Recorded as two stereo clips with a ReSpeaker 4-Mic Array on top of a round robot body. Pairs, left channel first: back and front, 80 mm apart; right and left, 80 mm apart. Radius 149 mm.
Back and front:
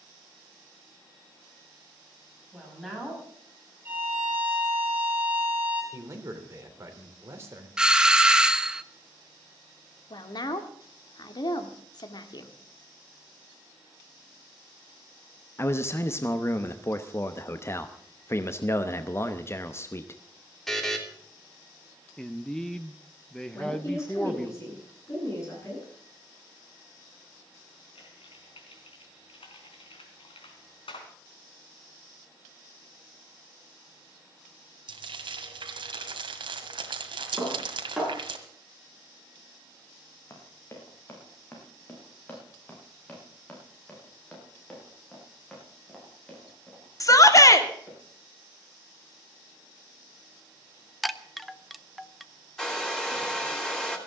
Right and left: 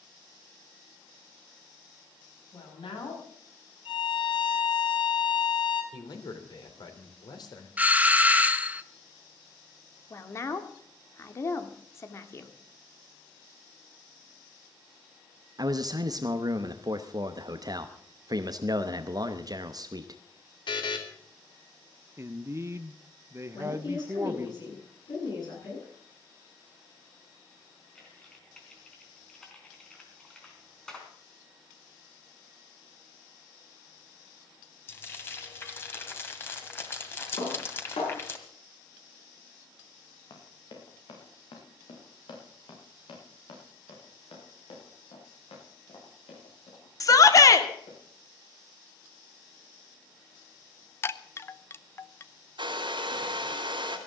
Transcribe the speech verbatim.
Well, now, He lingered a bit, but Lester... Well, now, I don't know, said Matthew. I was assigned a small room on the fourth floor of the hotel, for you must know that I belong to the general suite. Indeed, they had before me. Good news, I hope.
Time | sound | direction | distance
2.5 | a woman speaking | 90° right | 7.5 m
3.9 | a violin | 65° right | 5.5 m
5.9 | a man speaking | 60° right | 3 m
7.8 | a doorbell | 60° left | 1.2 m
10.1 | a woman speaking | 145° right | 1.8 m
15.6 | a man speaking | 125° left | 0.9 m
20.7 | a buzzer | 95° right | 3 m
22.2 | a man speaking | 105° left | 1.0 m
23.5 | a woman speaking | 125° right | 9.5 m
27.9 | typing on a keyboard | 170° right | 3.5 m
34.9 | frying | 25° right | 1.9 m
37.4 | dishes clattering | 90° right | 7.5 m
40.3 | running footsteps | 125° right | 5 m
47.0 | a shout | 135° right | 2.5 m
51.0 | a chime | 90° right | 1.1 m
52.6 | a hair dryer | 95° left | 3 m